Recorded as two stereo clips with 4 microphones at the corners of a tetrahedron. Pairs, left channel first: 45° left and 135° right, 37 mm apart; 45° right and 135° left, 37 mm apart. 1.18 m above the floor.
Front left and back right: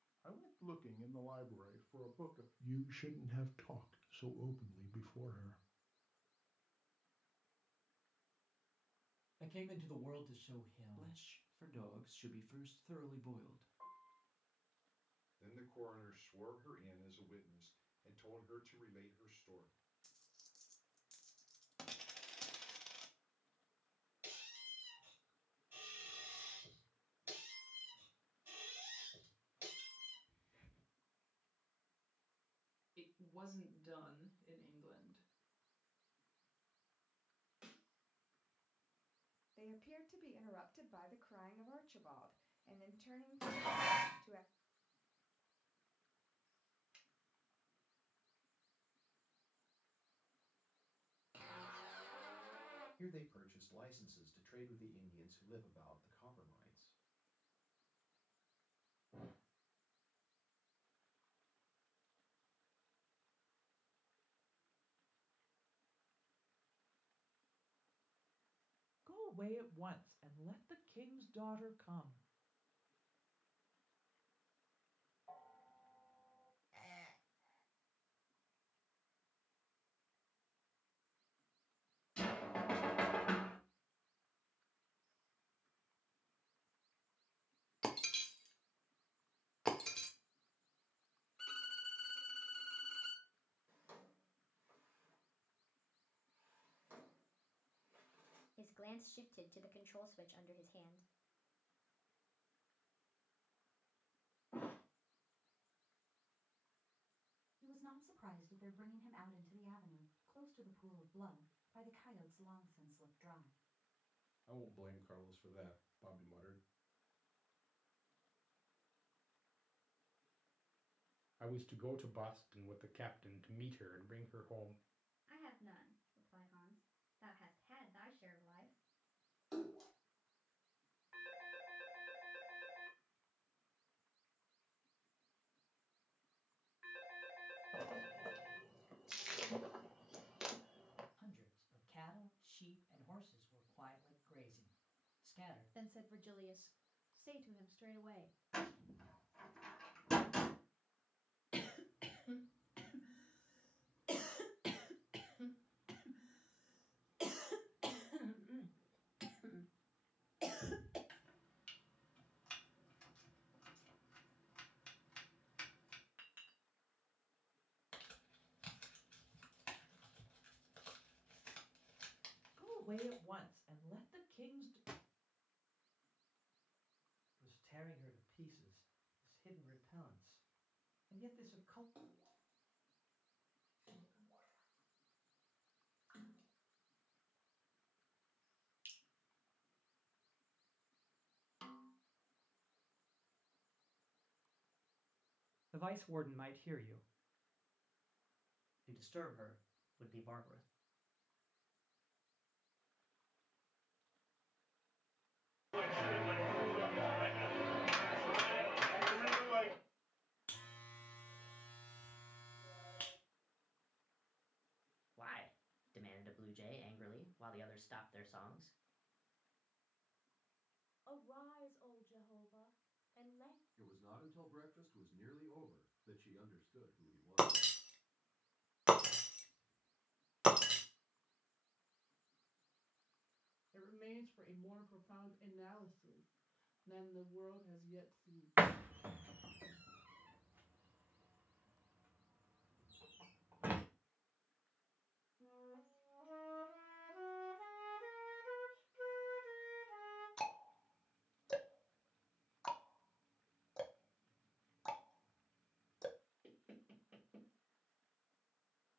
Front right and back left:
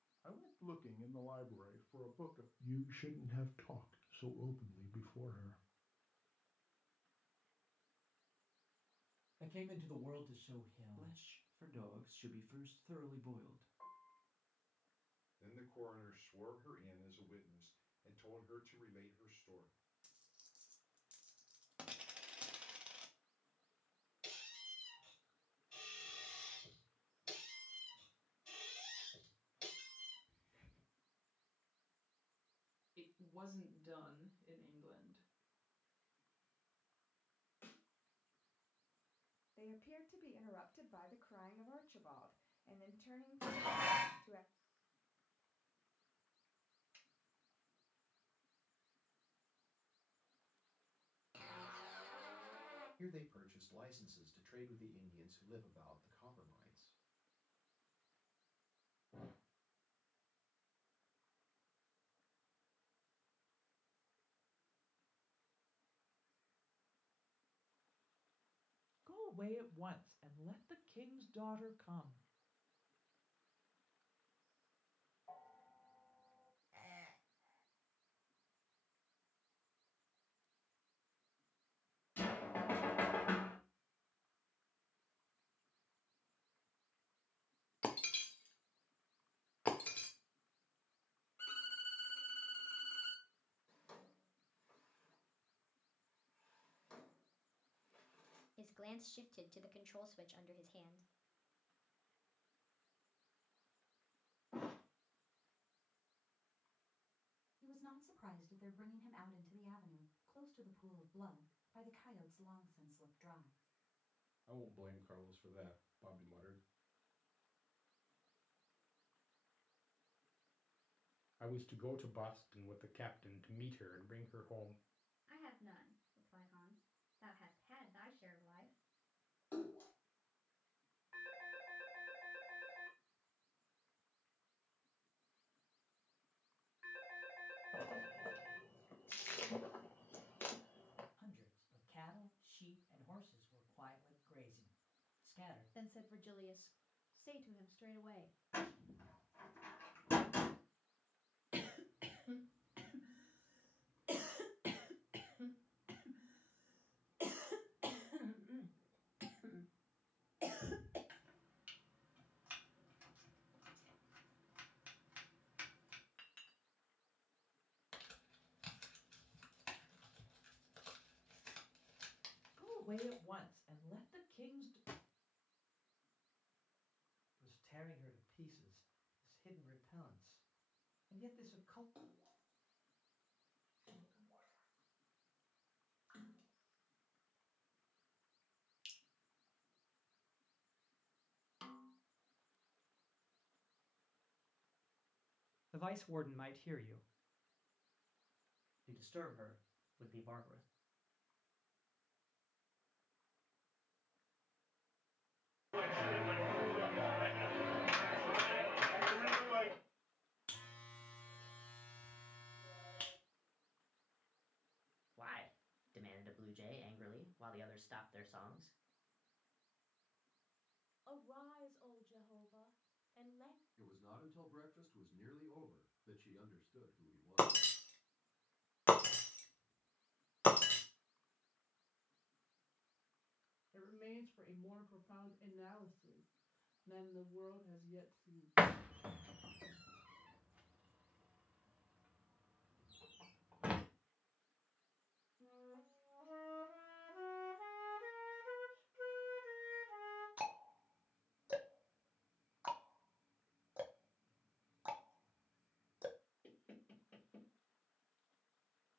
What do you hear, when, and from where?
0.2 s a man speaking: 5° left, 1.0 m; by 2.5 s 110° right, 0.9 m
2.6 s a man speaking: 45° right, 0.6 m
9.4 s a man speaking: 145° left, 1.4 m
11.0 s a man speaking: 135° left, 0.7 m
13.8 s a piano: 115° right, 1.7 m
15.4 s a man speaking: 40° right, 1.3 m
20.0 s a dropped coin: 105° left, 0.6 m
24.2 s a squeak: 115° right, 1.8 m
30.3 s a crack: 10° left, 1.1 m
33.0 s a woman speaking: 165° left, 1.7 m
37.6 s a snare drum: 70° right, 0.7 m
39.6 s a woman speaking: 40° right, 0.8 m
43.4 s dishes clattering: 150° left, 0.9 m
46.9 s a finger snap: 160° left, 1.7 m
51.3 s a zipper: 175° right, 1.2 m
53.0 s a man speaking: 80° left, 1.4 m
59.1 s a thud: 100° right, 1.8 m
69.1 s a woman speaking: 175° right, 0.6 m
75.3 s a bell: 55° right, 1.3 m
76.7 s a squeak: 125° left, 0.5 m
82.2 s knocking: 20° right, 0.7 m
87.8 s breaking glass: 25° right, 0.6 m
91.4 s a violin: 35° right, 0.6 m
93.7 s a drawer: 110° right, 1.7 m
98.6 s a woman speaking: 30° left, 0.6 m
104.5 s a thud: 40° left, 0.7 m
107.6 s a woman speaking: 115° right, 1.8 m
114.5 s a man speaking: 120° left, 0.8 m
121.4 s a man speaking: 85° right, 0.5 m
125.3 s a woman speaking: straight behind, 1.1 m
129.5 s a splash: 45° right, 1.2 m
131.1 s a phone ringing: 165° left, 1.7 m
137.7 s a splash: 60° right, 0.6 m
141.2 s a man speaking: 35° right, 1.6 m
145.8 s a woman speaking: 90° right, 0.7 m
148.5 s a door slam: 35° right, 1.7 m
151.5 s a cough: 105° left, 1.0 m
154.6 s a cough: 150° left, 0.8 m
161.1 s chopping: 105° left, 1.0 m
166.2 s a clink: 110° right, 1.1 m
167.9 s crumpling: 15° left, 1.2 m
172.6 s a woman speaking: 95° right, 1.4 m
174.9 s a gunshot: 65° right, 0.8 m
177.4 s a man speaking: 105° right, 1.6 m
181.9 s a splash: 175° right, 0.9 m
188.8 s dripping: 150° right, 0.7 m
191.6 s a snare drum: 75° left, 0.6 m
195.7 s a man speaking: 115° right, 0.5 m
198.9 s a man speaking: 145° left, 1.0 m
205.7 s a clap: 145° left, 1.0 m
210.5 s a buzzer: 5° left, 0.6 m
215.2 s a man speaking: 95° left, 0.8 m
221.1 s a woman speaking: 25° left, 0.9 m
223.8 s a man speaking: 135° right, 1.5 m
227.4 s breaking glass: 70° right, 0.6 m
233.7 s a woman speaking: 15° right, 1.0 m
238.6 s a door slam: 170° right, 0.5 m
245.4 s a flute: 170° left, 1.4 m
250.4 s ticking: 110° left, 0.6 m
256.4 s knocking: 90° right, 1.2 m